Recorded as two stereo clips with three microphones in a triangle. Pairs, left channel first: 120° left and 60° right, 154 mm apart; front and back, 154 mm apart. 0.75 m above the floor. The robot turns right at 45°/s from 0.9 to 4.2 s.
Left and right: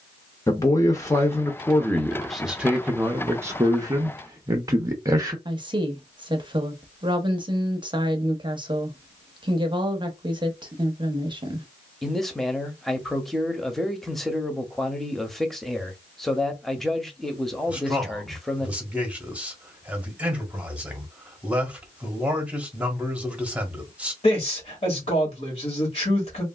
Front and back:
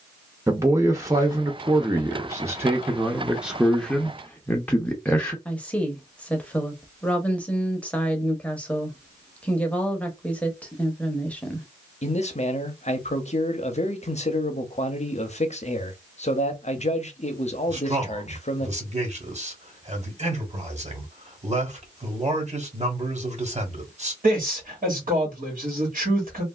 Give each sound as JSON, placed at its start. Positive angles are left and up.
{"t": 0.5, "sound": "a man speaking", "azimuth_deg": 145, "distance_m": 0.6}
{"t": 5.5, "sound": "a woman speaking", "azimuth_deg": -75, "distance_m": 0.8}
{"t": 12.0, "sound": "a man speaking", "azimuth_deg": 30, "distance_m": 0.7}
{"t": 17.7, "sound": "a man speaking", "azimuth_deg": -140, "distance_m": 1.2}
{"t": 24.2, "sound": "a man speaking", "azimuth_deg": 160, "distance_m": 1.6}